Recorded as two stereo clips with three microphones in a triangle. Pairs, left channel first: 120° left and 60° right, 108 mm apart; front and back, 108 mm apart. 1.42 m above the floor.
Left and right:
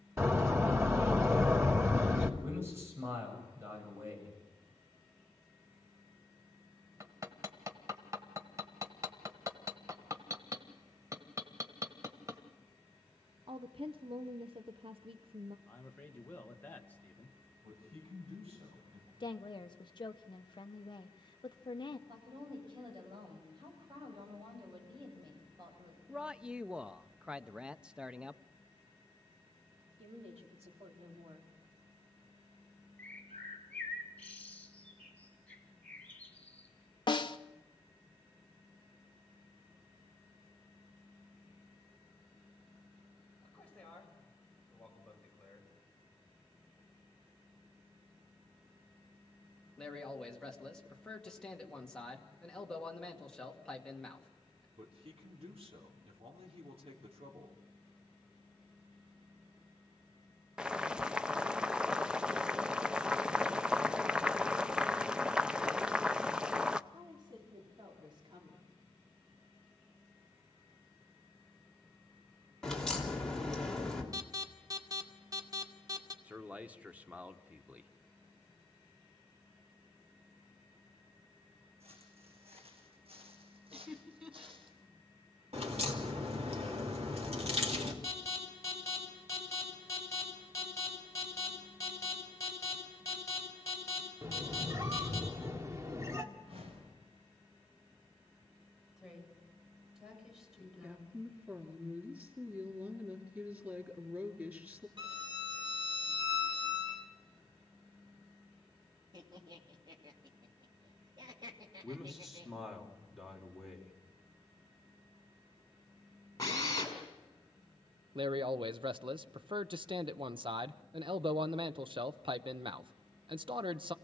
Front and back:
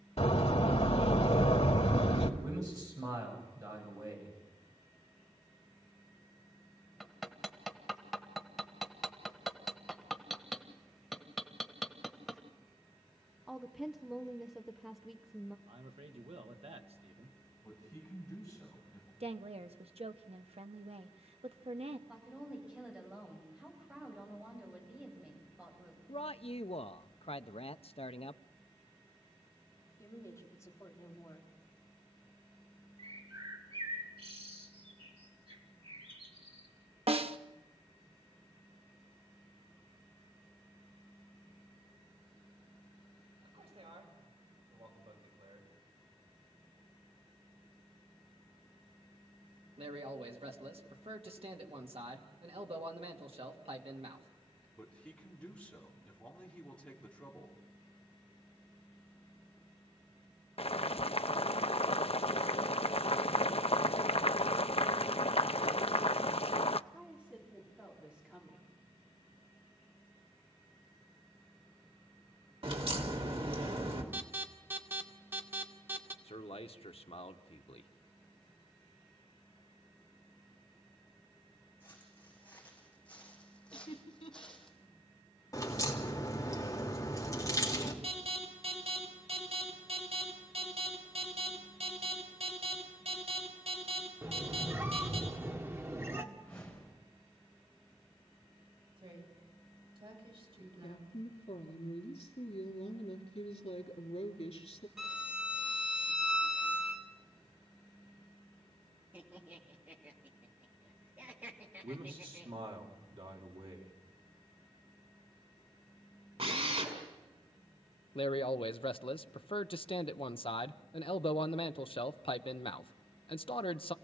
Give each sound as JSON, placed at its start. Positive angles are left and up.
{"t": 0.2, "sound": "a door slam", "azimuth_deg": 5, "distance_m": 2.5}
{"t": 2.4, "sound": "a man speaking", "azimuth_deg": -125, "distance_m": 9.5}
{"t": 7.0, "sound": "hammering", "azimuth_deg": -95, "distance_m": 1.4}
{"t": 13.5, "sound": "a woman speaking", "azimuth_deg": -95, "distance_m": 0.7}
{"t": 15.7, "sound": "a man speaking", "azimuth_deg": -165, "distance_m": 1.7}
{"t": 17.6, "sound": "a man speaking", "azimuth_deg": -85, "distance_m": 7.0}
{"t": 19.2, "sound": "a woman speaking", "azimuth_deg": 165, "distance_m": 1.1}
{"t": 22.1, "sound": "a woman speaking", "azimuth_deg": -105, "distance_m": 7.0}
{"t": 26.1, "sound": "a man speaking", "azimuth_deg": 20, "distance_m": 0.6}
{"t": 30.0, "sound": "a woman speaking", "azimuth_deg": -60, "distance_m": 3.5}
{"t": 33.0, "sound": "a bird", "azimuth_deg": -165, "distance_m": 3.0}
{"t": 37.1, "sound": "a snare drum", "azimuth_deg": 160, "distance_m": 1.0}
{"t": 43.4, "sound": "a man speaking", "azimuth_deg": -160, "distance_m": 7.5}
{"t": 49.8, "sound": "a man speaking", "azimuth_deg": -155, "distance_m": 2.5}
{"t": 54.8, "sound": "a man speaking", "azimuth_deg": -80, "distance_m": 3.5}
{"t": 60.6, "sound": "boiling", "azimuth_deg": 20, "distance_m": 0.5}
{"t": 66.9, "sound": "a woman speaking", "azimuth_deg": -100, "distance_m": 3.5}
{"t": 72.6, "sound": "a crack", "azimuth_deg": -155, "distance_m": 3.5}
{"t": 74.1, "sound": "an alarm", "azimuth_deg": -110, "distance_m": 2.0}
{"t": 76.2, "sound": "a man speaking", "azimuth_deg": 15, "distance_m": 1.2}
{"t": 81.8, "sound": "footsteps", "azimuth_deg": -75, "distance_m": 6.0}
{"t": 83.7, "sound": "laughter", "azimuth_deg": 15, "distance_m": 2.0}
{"t": 85.5, "sound": "a crack", "azimuth_deg": -55, "distance_m": 3.0}
{"t": 88.0, "sound": "an alarm", "azimuth_deg": 180, "distance_m": 8.0}
{"t": 94.2, "sound": "a squeak", "azimuth_deg": -120, "distance_m": 1.8}
{"t": 96.3, "sound": "a whoosh", "azimuth_deg": -80, "distance_m": 5.5}
{"t": 99.0, "sound": "a woman speaking", "azimuth_deg": -145, "distance_m": 7.5}
{"t": 100.8, "sound": "a woman speaking", "azimuth_deg": 10, "distance_m": 3.0}
{"t": 105.0, "sound": "a violin", "azimuth_deg": -95, "distance_m": 3.0}
{"t": 109.1, "sound": "laughter", "azimuth_deg": -105, "distance_m": 3.0}
{"t": 111.8, "sound": "a man speaking", "azimuth_deg": -150, "distance_m": 3.5}
{"t": 116.4, "sound": "a drill", "azimuth_deg": 175, "distance_m": 5.0}
{"t": 118.2, "sound": "a man speaking", "azimuth_deg": -25, "distance_m": 0.7}